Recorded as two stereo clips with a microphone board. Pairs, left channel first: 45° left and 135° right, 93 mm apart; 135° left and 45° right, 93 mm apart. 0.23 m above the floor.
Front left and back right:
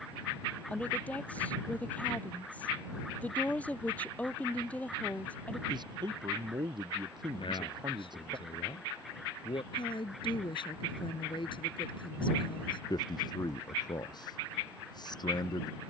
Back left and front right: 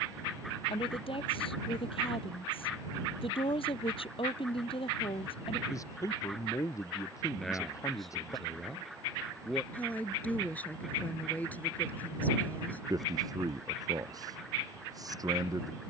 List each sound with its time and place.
0.7 s a woman speaking: 120° left
5.7 s a man speaking: 170° right
7.4 s a man speaking: 50° left
9.7 s a woman speaking: 65° left
12.9 s a man speaking: 5° left